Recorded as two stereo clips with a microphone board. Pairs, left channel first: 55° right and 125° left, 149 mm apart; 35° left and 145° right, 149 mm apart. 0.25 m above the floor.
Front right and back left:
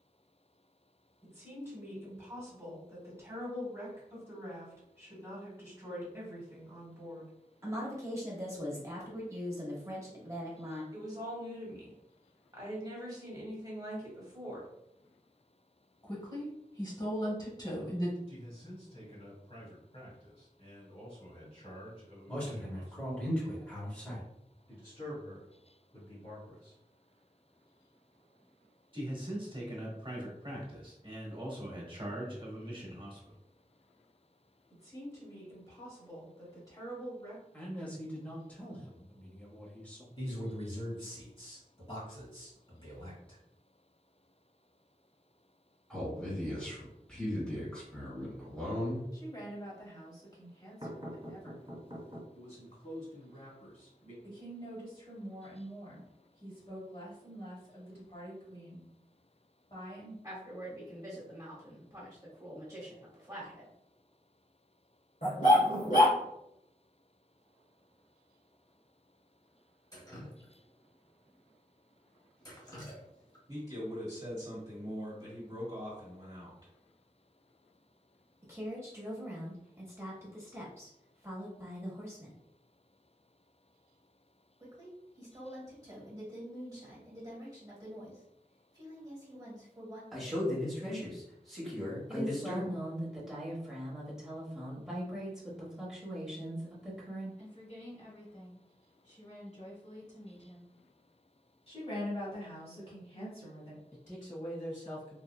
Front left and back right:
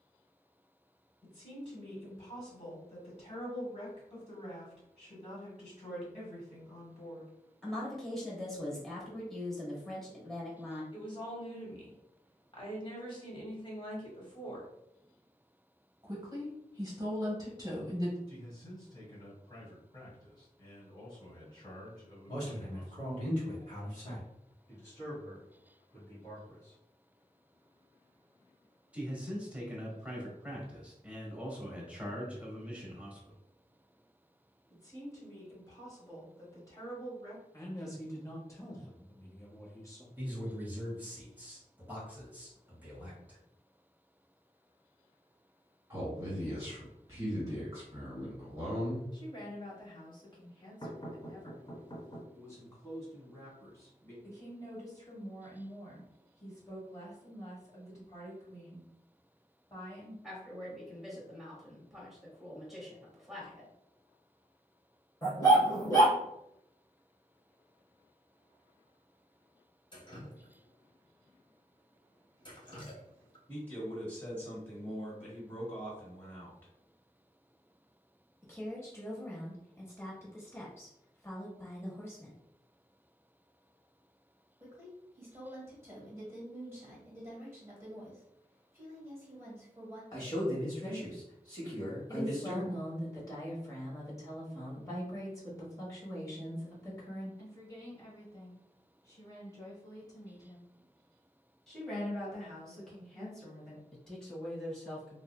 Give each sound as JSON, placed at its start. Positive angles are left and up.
{"t": 1.2, "sound": "a woman speaking", "azimuth_deg": 65, "distance_m": 1.5}
{"t": 7.6, "sound": "a woman speaking", "azimuth_deg": 115, "distance_m": 1.1}
{"t": 10.9, "sound": "a woman speaking", "azimuth_deg": 75, "distance_m": 1.3}
{"t": 16.0, "sound": "a woman speaking", "azimuth_deg": -100, "distance_m": 1.2}
{"t": 18.3, "sound": "a man speaking", "azimuth_deg": -20, "distance_m": 1.8}
{"t": 22.3, "sound": "a man speaking", "azimuth_deg": 15, "distance_m": 1.3}
{"t": 24.7, "sound": "a man speaking", "azimuth_deg": -25, "distance_m": 1.4}
{"t": 28.9, "sound": "a man speaking", "azimuth_deg": 140, "distance_m": 1.0}
{"t": 34.7, "sound": "a woman speaking", "azimuth_deg": -15, "distance_m": 1.3}
{"t": 37.5, "sound": "a man speaking", "azimuth_deg": 10, "distance_m": 1.0}
{"t": 40.2, "sound": "a man speaking", "azimuth_deg": -75, "distance_m": 1.9}
{"t": 45.9, "sound": "a man speaking", "azimuth_deg": -130, "distance_m": 1.6}
{"t": 49.1, "sound": "a woman speaking", "azimuth_deg": -5, "distance_m": 1.1}
{"t": 50.8, "sound": "knocking", "azimuth_deg": 85, "distance_m": 1.6}
{"t": 52.3, "sound": "a man speaking", "azimuth_deg": -35, "distance_m": 2.0}
{"t": 54.2, "sound": "a woman speaking", "azimuth_deg": -20, "distance_m": 1.9}
{"t": 60.2, "sound": "a woman speaking", "azimuth_deg": 125, "distance_m": 1.4}
{"t": 65.2, "sound": "a dog barking", "azimuth_deg": -30, "distance_m": 1.6}
{"t": 69.9, "sound": "dripping", "azimuth_deg": -5, "distance_m": 1.0}
{"t": 73.5, "sound": "a man speaking", "azimuth_deg": 95, "distance_m": 1.7}
{"t": 78.4, "sound": "a woman speaking", "azimuth_deg": 80, "distance_m": 1.1}
{"t": 84.6, "sound": "a woman speaking", "azimuth_deg": 160, "distance_m": 1.5}
{"t": 90.1, "sound": "a man speaking", "azimuth_deg": 30, "distance_m": 1.1}
{"t": 92.1, "sound": "a woman speaking", "azimuth_deg": 45, "distance_m": 1.2}
{"t": 97.4, "sound": "a woman speaking", "azimuth_deg": -25, "distance_m": 1.8}
{"t": 101.7, "sound": "a woman speaking", "azimuth_deg": -50, "distance_m": 1.4}
{"t": 103.9, "sound": "a man speaking", "azimuth_deg": -50, "distance_m": 1.7}